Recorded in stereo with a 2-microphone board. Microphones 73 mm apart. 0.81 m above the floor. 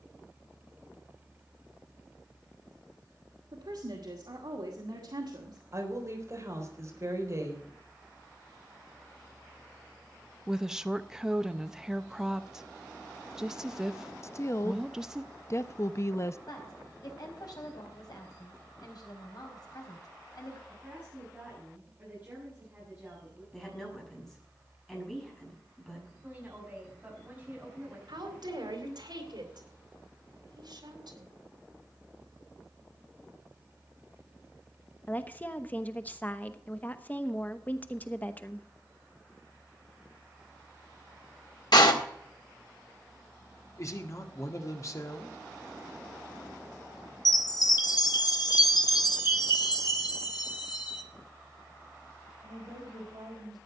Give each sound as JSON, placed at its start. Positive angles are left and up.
{"t": 3.5, "sound": "a woman speaking", "side_deg": -70, "distance_m": 2.0}
{"t": 5.7, "sound": "a woman speaking", "side_deg": -40, "distance_m": 4.0}
{"t": 10.5, "sound": "a woman speaking", "side_deg": -5, "distance_m": 0.7}
{"t": 14.2, "sound": "a woman speaking", "side_deg": 40, "distance_m": 0.5}
{"t": 16.5, "sound": "a woman speaking", "side_deg": 60, "distance_m": 4.5}
{"t": 20.7, "sound": "a woman speaking", "side_deg": -25, "distance_m": 6.5}
{"t": 23.5, "sound": "a woman speaking", "side_deg": 5, "distance_m": 6.0}
{"t": 26.2, "sound": "a woman speaking", "side_deg": -20, "distance_m": 6.5}
{"t": 28.1, "sound": "a woman speaking", "side_deg": -75, "distance_m": 3.5}
{"t": 35.1, "sound": "a woman speaking", "side_deg": 25, "distance_m": 1.0}
{"t": 41.7, "sound": "a door slam", "side_deg": 70, "distance_m": 1.8}
{"t": 43.8, "sound": "a man speaking", "side_deg": 45, "distance_m": 1.8}
{"t": 47.2, "sound": "a chime", "side_deg": 60, "distance_m": 1.1}
{"t": 52.4, "sound": "a woman speaking", "side_deg": -75, "distance_m": 5.5}